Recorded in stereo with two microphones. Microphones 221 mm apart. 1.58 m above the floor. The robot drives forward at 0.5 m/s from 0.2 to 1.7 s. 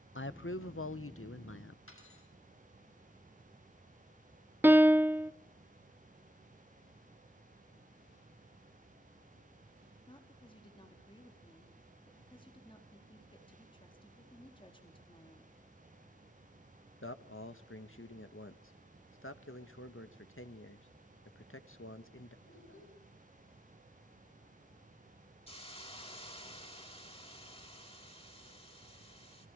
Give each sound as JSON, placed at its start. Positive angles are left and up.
{"t": 0.1, "sound": "a man speaking", "side_deg": 60, "distance_m": 1.1}
{"t": 1.9, "sound": "cutlery clinking", "side_deg": 70, "distance_m": 5.5}
{"t": 4.6, "sound": "a piano", "side_deg": -10, "distance_m": 0.5}
{"t": 10.1, "sound": "a woman speaking", "side_deg": 25, "distance_m": 3.5}
{"t": 17.0, "sound": "a man speaking", "side_deg": 70, "distance_m": 1.5}
{"t": 22.4, "sound": "a child speaking", "side_deg": 70, "distance_m": 5.0}
{"t": 25.5, "sound": "a hiss", "side_deg": 25, "distance_m": 3.5}